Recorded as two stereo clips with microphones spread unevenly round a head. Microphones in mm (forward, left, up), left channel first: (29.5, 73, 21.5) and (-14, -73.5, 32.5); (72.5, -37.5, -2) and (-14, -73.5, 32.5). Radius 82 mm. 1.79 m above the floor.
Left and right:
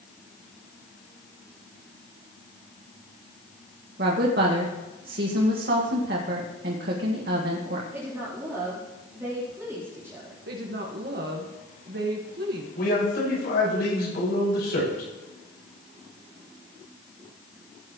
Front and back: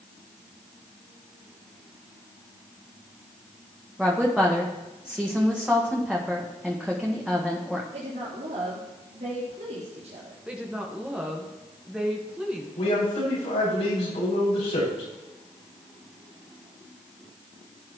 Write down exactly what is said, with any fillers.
Rub with butter, season with salt and pepper, and cook in the oven or They did not love, they pleased each other. They did not love, they pleased. We are thirty-five leagues below the surface.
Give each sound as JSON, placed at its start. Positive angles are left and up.
{"t": 4.0, "sound": "a woman speaking", "azimuth_deg": -80, "distance_m": 1.8}
{"t": 7.9, "sound": "a woman speaking", "azimuth_deg": 180, "distance_m": 4.0}
{"t": 10.5, "sound": "a woman speaking", "azimuth_deg": -85, "distance_m": 1.5}
{"t": 12.8, "sound": "a man speaking", "azimuth_deg": 55, "distance_m": 6.0}